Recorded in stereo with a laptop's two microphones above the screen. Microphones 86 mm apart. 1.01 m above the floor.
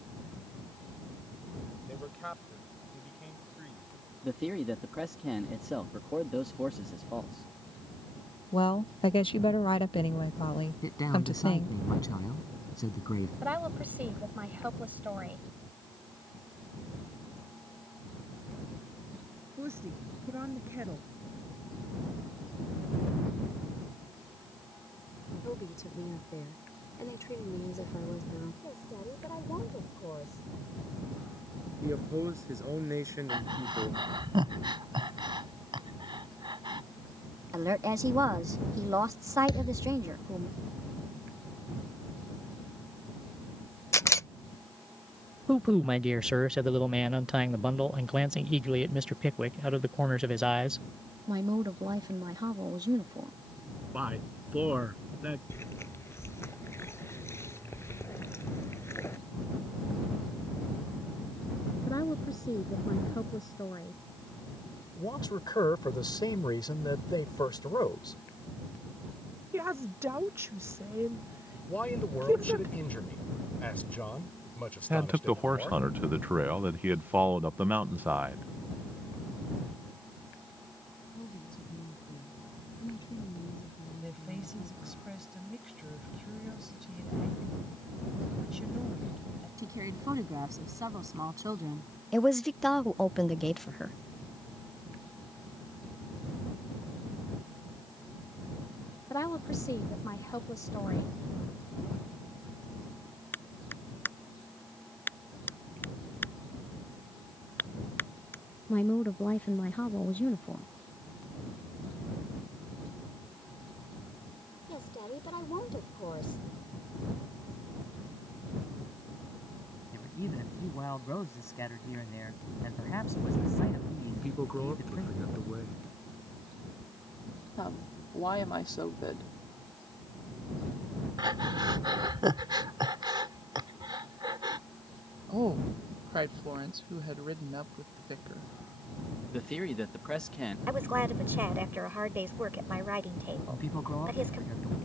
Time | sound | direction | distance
1.9 | a man speaking | 5° left (ahead or behind) | ?
4.2 | a man speaking | 5° right (ahead or behind) | ?
8.5 | a woman speaking | 80° left | ?
10.8 | a man speaking | 45° left (ahead or behind) | ?
13.4 | a woman speaking | 20° right (ahead or behind) | ?
19.6 | a woman speaking | 30° right (ahead or behind) | ?
25.4 | a woman speaking | 35° left (ahead or behind) | ?
28.6 | a woman speaking | 40° left (ahead or behind) | ?
31.8 | a man speaking | 35° right (ahead or behind) | ?
33.3 | breathing | 60° right (ahead or behind) | ?
37.5 | a woman speaking | 40° right (ahead or behind) | ?
39.5 | a thud | 55° left (ahead or behind) | ?
43.9 | a camera shutter | 35° left (ahead or behind) | ?
45.5 | a man speaking | 10° right (ahead or behind) | ?
51.3 | a woman speaking | 50° right (ahead or behind) | ?
53.9 | a man speaking | 15° right (ahead or behind) | ?
55.5 | chewing | 30° left (ahead or behind) | ?
61.9 | a woman speaking | 45° left (ahead or behind) | ?
65.0 | a man speaking | 55° left (ahead or behind) | ?
69.5 | a woman speaking | 30° right (ahead or behind) | ?
71.7 | a man speaking | 15° left (ahead or behind) | ?
74.9 | a man speaking | 20° right (ahead or behind) | ?
81.2 | a woman speaking | 65° left (ahead or behind) | ?
84.0 | a woman speaking | 5° right (ahead or behind) | ?
89.6 | a woman speaking | 40° right (ahead or behind) | ?
92.1 | a woman speaking | 5° left (ahead or behind) | ?
99.1 | a woman speaking | 40° left (ahead or behind) | ?
103.3 | a clap | 25° left (ahead or behind) | ?
108.7 | a woman speaking | 15° left (ahead or behind) | ?
114.7 | a woman speaking | 80° left | ?
119.9 | a man speaking | 35° left (ahead or behind) | ?
124.1 | a man speaking | centre (ahead or behind) | ?
127.6 | a woman speaking | 60° left (ahead or behind) | ?
131.2 | breathing | 60° right (ahead or behind) | ?
135.3 | a woman speaking | 65° right (ahead or behind) | ?
139.3 | a man speaking | 10° left (ahead or behind) | ?
140.7 | a woman speaking | 25° right (ahead or behind) | ?
143.5 | a man speaking | 25° left (ahead or behind) | ?